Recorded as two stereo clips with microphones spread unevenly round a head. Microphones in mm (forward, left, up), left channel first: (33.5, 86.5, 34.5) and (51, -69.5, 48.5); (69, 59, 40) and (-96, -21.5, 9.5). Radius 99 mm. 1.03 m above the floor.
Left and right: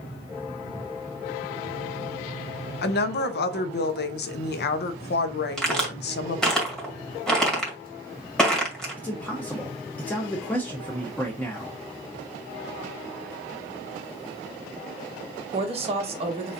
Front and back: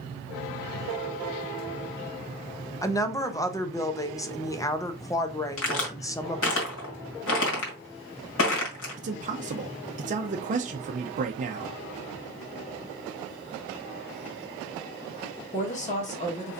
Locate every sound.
2.8 s a woman speaking: 100° left, 0.8 m
5.6 s a crack: 10° left, 2.0 m
9.0 s a man speaking: 175° left, 0.7 m
15.5 s a woman speaking: 30° right, 1.4 m